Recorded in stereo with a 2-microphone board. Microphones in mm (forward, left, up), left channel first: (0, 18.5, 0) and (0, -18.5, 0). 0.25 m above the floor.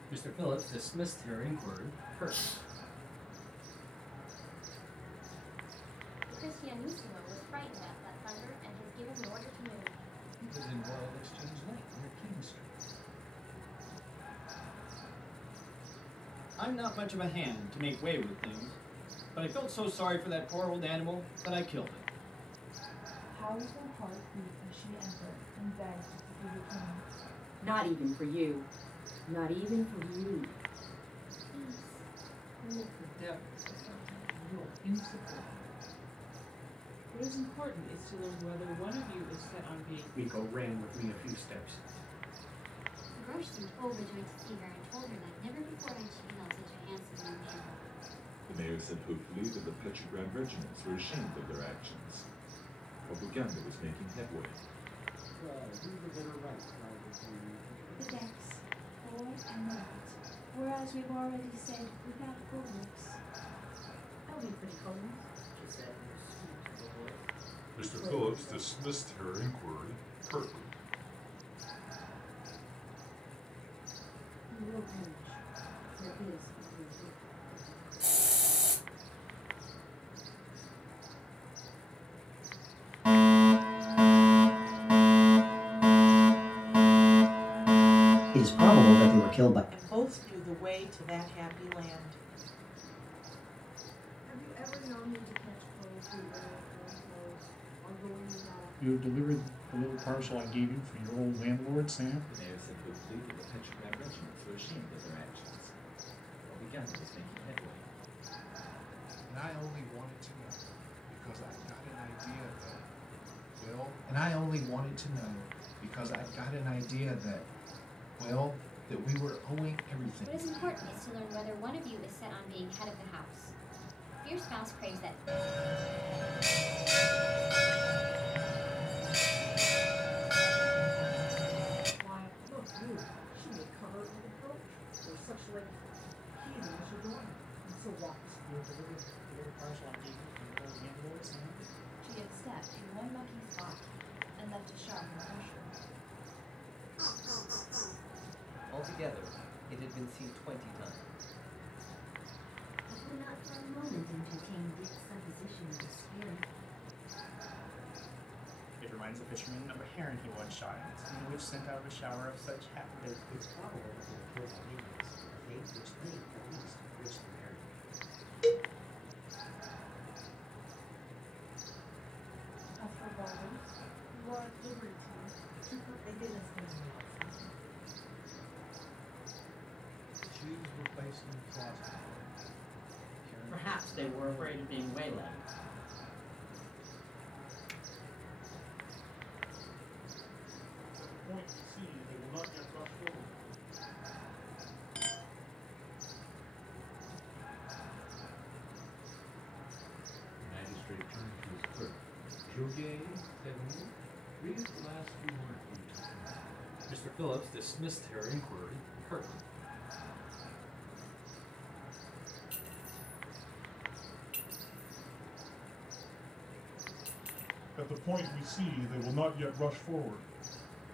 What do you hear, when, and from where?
0.1 s a man speaking: 25° right (ahead or behind), 1.0 m; by 2.5 s 30° right (ahead or behind), 1.9 m
2.3 s a hiss: 60° left (ahead or behind), 1.5 m
6.3 s a woman speaking: 35° right (ahead or behind), 1.4 m
10.4 s a man speaking: 35° right (ahead or behind), 1.3 m
16.6 s a man speaking: 20° left (ahead or behind), 1.2 m
23.3 s a woman speaking: 40° right (ahead or behind), 1.5 m
27.6 s a woman speaking: 60° right (ahead or behind), 2.5 m
31.5 s a woman speaking: centre (ahead or behind), 0.9 m
33.0 s a woman speaking: 35° left (ahead or behind), 2 m
37.1 s a woman speaking: 60° left (ahead or behind), 2.5 m
40.1 s a man speaking: 60° right (ahead or behind), 2.5 m
43.2 s a woman speaking: 25° right (ahead or behind), 2 m
48.5 s a man speaking: 60° right (ahead or behind), 3 m
55.4 s a man speaking: 55° left (ahead or behind), 2.5 m
58.0 s a woman speaking: 40° left (ahead or behind), 1.5 m
64.3 s a man speaking: 65° right (ahead or behind), 3 m
67.8 s a man speaking: 15° right (ahead or behind), 1.2 m
74.5 s a woman speaking: 65° left (ahead or behind), 3.5 m
78.0 s a hiss: 15° right (ahead or behind), 1.6 m
83.0 s a fire alarm: 40° right (ahead or behind), 2.5 m
88.3 s a man speaking: 15° left (ahead or behind), 1.4 m
89.7 s a woman speaking: 15° right (ahead or behind), 1.1 m
94.3 s a woman speaking: 55° left (ahead or behind), 2.5 m
98.8 s a man speaking: 20° left (ahead or behind), 1.0 m
102.3 s a man speaking: 65° left (ahead or behind), 3 m
109.3 s a man speaking: 10° right (ahead or behind), 1.0 m
114.1 s a man speaking: 30° left (ahead or behind), 1.1 m
120.3 s a woman speaking: 5° right (ahead or behind), 1.0 m
125.3 s a bell: 5° right (ahead or behind), 0.5 m
132.0 s a woman speaking: 50° right (ahead or behind), 3 m
138.5 s a man speaking: 5° right (ahead or behind), 1.0 m
142.0 s a woman speaking: 40° right (ahead or behind), 1.3 m
147.0 s laughter: 60° right (ahead or behind), 3.5 m
148.7 s a man speaking: 5° right (ahead or behind), 1.0 m
152.9 s a woman speaking: 60° left (ahead or behind), 3 m
158.8 s a man speaking: centre (ahead or behind), 1.0 m
163.3 s a man speaking: 15° left (ahead or behind), 1.8 m
168.4 s a cowbell: 5° left (ahead or behind), 1.3 m
172.8 s a woman speaking: 70° left (ahead or behind), 3.5 m
176.0 s a woman speaking: 50° right (ahead or behind), 3 m
180.2 s a man speaking: 10° right (ahead or behind), 1.4 m
183.5 s a woman speaking: 55° left (ahead or behind), 3 m
187.7 s a finger snap: 5° left (ahead or behind), 0.7 m
191.0 s a man speaking: 65° right (ahead or behind), 2 m
194.9 s a clink: 30° left (ahead or behind), 0.7 m
200.4 s a man speaking: 30° left (ahead or behind), 2 m
206.9 s a man speaking: 40° right (ahead or behind), 1.4 m
212.5 s a clink: 45° right (ahead or behind), 1.4 m
217.8 s a man speaking: 5° right (ahead or behind), 0.9 m